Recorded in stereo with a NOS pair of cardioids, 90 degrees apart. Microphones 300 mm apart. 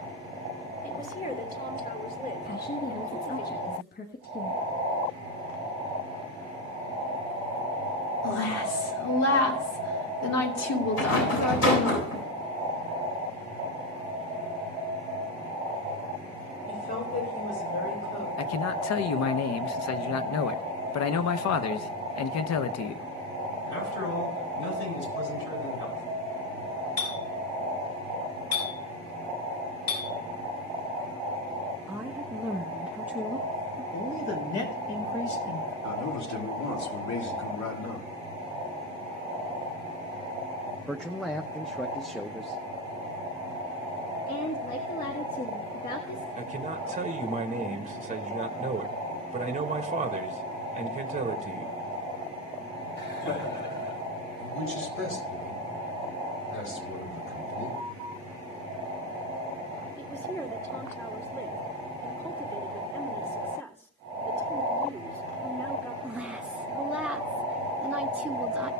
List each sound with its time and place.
0.8 s a woman speaking: 30° left, 3.5 m
2.4 s a woman speaking: 30° left, 1.2 m
8.2 s a woman speaking: 60° left, 3 m
11.0 s a rattle: 55° left, 7 m
16.7 s a woman speaking: 65° left, 5.5 m
18.4 s a man speaking: 65° left, 0.9 m
23.7 s a man speaking: 55° left, 8 m
27.0 s a clink: 55° left, 6.5 m
31.9 s a woman speaking: 5° right, 1.0 m
33.9 s a man speaking: 55° left, 4.5 m
35.8 s a man speaking: 70° left, 3 m
40.9 s a man speaking: straight ahead, 0.6 m
44.3 s a woman speaking: 30° left, 1.6 m
46.4 s a man speaking: 25° right, 1.5 m
53.0 s laughter: 35° left, 3.5 m
54.4 s a man speaking: 45° left, 4.5 m
60.0 s a woman speaking: 10° left, 2.5 m
66.0 s a woman speaking: 5° right, 0.5 m